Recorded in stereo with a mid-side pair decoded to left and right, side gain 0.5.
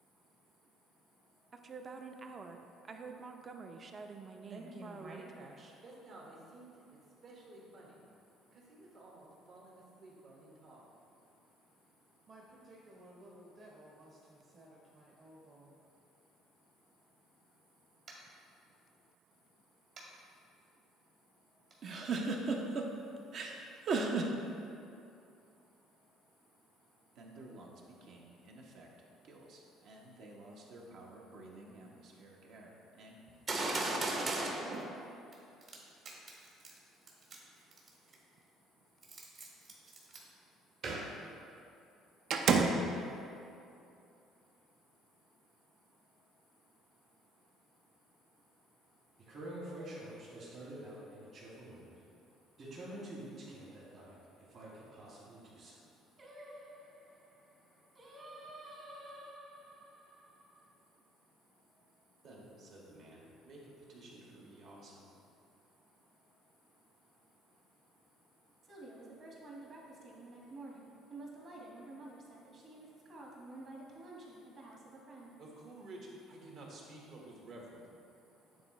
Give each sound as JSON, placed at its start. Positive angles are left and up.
{"t": 1.5, "sound": "a woman speaking", "azimuth_deg": -35, "distance_m": 0.6}
{"t": 4.5, "sound": "a woman speaking", "azimuth_deg": -45, "distance_m": 1.1}
{"t": 5.8, "sound": "a man speaking", "azimuth_deg": -65, "distance_m": 1.5}
{"t": 12.3, "sound": "a woman speaking", "azimuth_deg": -50, "distance_m": 1.2}
{"t": 18.1, "sound": "tapping", "azimuth_deg": -55, "distance_m": 1.8}
{"t": 21.8, "sound": "a giggle", "azimuth_deg": -55, "distance_m": 0.6}
{"t": 27.1, "sound": "a man speaking", "azimuth_deg": -70, "distance_m": 1.0}
{"t": 33.3, "sound": "a gunshot", "azimuth_deg": -40, "distance_m": 0.9}
{"t": 35.3, "sound": "a crack", "azimuth_deg": -50, "distance_m": 1.4}
{"t": 40.8, "sound": "a thud", "azimuth_deg": -60, "distance_m": 1.4}
{"t": 42.3, "sound": "a door slam", "azimuth_deg": -60, "distance_m": 0.5}
{"t": 49.2, "sound": "a man speaking", "azimuth_deg": -55, "distance_m": 2.0}
{"t": 56.2, "sound": "singing", "azimuth_deg": -40, "distance_m": 1.3}
{"t": 62.2, "sound": "a man speaking", "azimuth_deg": -65, "distance_m": 1.7}
{"t": 68.6, "sound": "a woman speaking", "azimuth_deg": -50, "distance_m": 1.7}
{"t": 75.4, "sound": "a man speaking", "azimuth_deg": -65, "distance_m": 1.4}